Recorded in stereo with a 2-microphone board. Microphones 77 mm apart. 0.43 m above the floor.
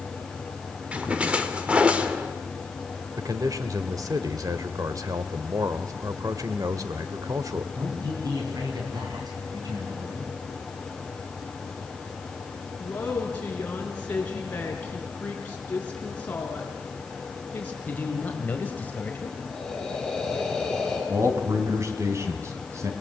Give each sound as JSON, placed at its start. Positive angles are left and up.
{"t": 0.9, "sound": "a splash", "side_deg": -15, "distance_m": 1.5}
{"t": 3.2, "sound": "a man speaking", "side_deg": -50, "distance_m": 1.2}
{"t": 7.8, "sound": "a man speaking", "side_deg": -60, "distance_m": 4.5}
{"t": 12.8, "sound": "a woman speaking", "side_deg": 20, "distance_m": 6.0}
{"t": 17.9, "sound": "a man speaking", "side_deg": 20, "distance_m": 1.8}
{"t": 19.5, "sound": "breathing", "side_deg": 0, "distance_m": 7.0}
{"t": 21.1, "sound": "a man speaking", "side_deg": -40, "distance_m": 3.0}